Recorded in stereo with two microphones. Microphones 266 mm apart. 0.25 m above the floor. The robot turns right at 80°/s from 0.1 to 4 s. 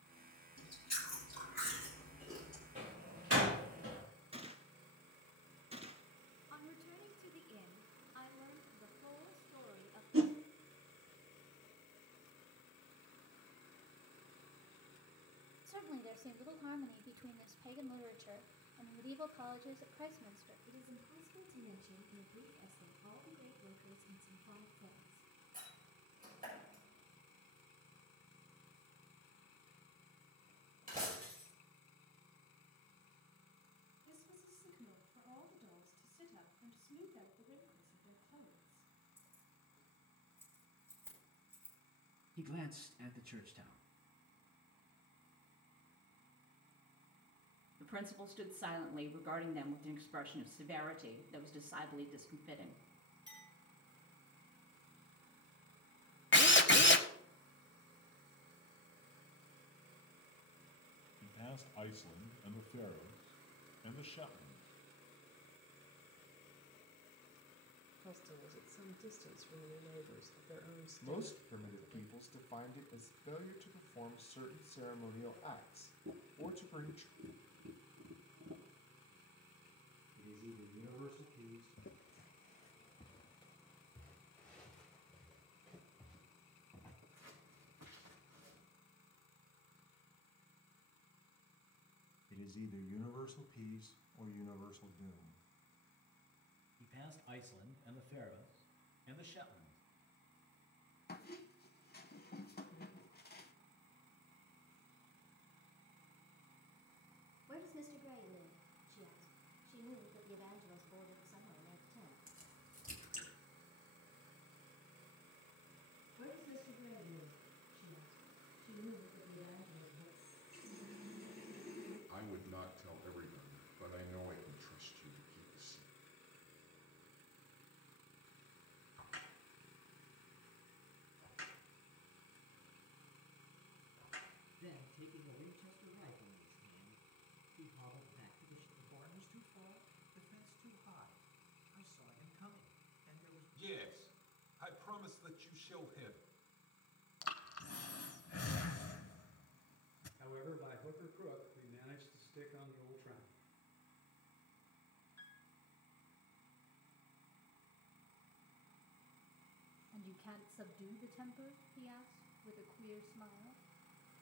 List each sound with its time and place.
0.6 s chewing: 55° left, 4 m; by 2.6 s 140° right, 4 m
2.8 s a door slam: 25° right (ahead or behind), 4 m; by 4.0 s 50° right (ahead or behind), 4 m
4.3 s a gunshot: 25° right (ahead or behind), 0.6 m
6.5 s a woman speaking: 65° right (ahead or behind), 1.9 m
10.1 s a whoosh: 55° right (ahead or behind), 1.0 m
15.7 s a woman speaking: 15° right (ahead or behind), 0.9 m
20.7 s a woman speaking: 70° right (ahead or behind), 5 m
25.5 s a door slam: 35° right (ahead or behind), 7 m
31.0 s breaking glass: 55° right (ahead or behind), 3.5 m
34.0 s a woman speaking: 25° right (ahead or behind), 4 m
39.2 s keys jangling: 10° right (ahead or behind), 4.5 m
42.4 s a man speaking: 35° right (ahead or behind), 1.4 m
47.8 s a woman speaking: 35° right (ahead or behind), 1.9 m
53.3 s a clink: 15° right (ahead or behind), 4 m
56.3 s a drill: 45° left (ahead or behind), 0.8 m
61.2 s a man speaking: 20° left (ahead or behind), 1.1 m
68.0 s a woman speaking: 10° right (ahead or behind), 1.3 m
71.0 s a man speaking: 25° left (ahead or behind), 1.4 m
76.0 s tapping: 70° right (ahead or behind), 2 m
80.2 s a man speaking: 50° right (ahead or behind), 6.5 m
81.8 s footsteps: 50° left (ahead or behind), 0.8 m; by 86.9 s 5° right (ahead or behind), 4 m
87.0 s scissors: 75° right (ahead or behind), 4.5 m
92.3 s a man speaking: 15° left (ahead or behind), 1.6 m
96.8 s a man speaking: 40° right (ahead or behind), 2.5 m
101.1 s a squeak: 35° left (ahead or behind), 0.7 m
107.5 s a woman speaking: 10° right (ahead or behind), 3 m
112.3 s a crack: 30° right (ahead or behind), 3.5 m
116.2 s a woman speaking: 70° right (ahead or behind), 6 m
120.2 s a running tap: 35° right (ahead or behind), 3.5 m
122.1 s a man speaking: 70° right (ahead or behind), 3 m
129.0 s a crack: 70° right (ahead or behind), 3.5 m
134.6 s a man speaking: 50° right (ahead or behind), 5.5 m
138.8 s a man speaking: 65° right (ahead or behind), 4 m
143.6 s a man speaking: 15° right (ahead or behind), 2 m
147.2 s breathing: 65° left (ahead or behind), 0.6 m
150.2 s a man speaking: 45° right (ahead or behind), 4.5 m
155.2 s a piano: 10° left (ahead or behind), 1.4 m
159.9 s a woman speaking: 5° right (ahead or behind), 1.3 m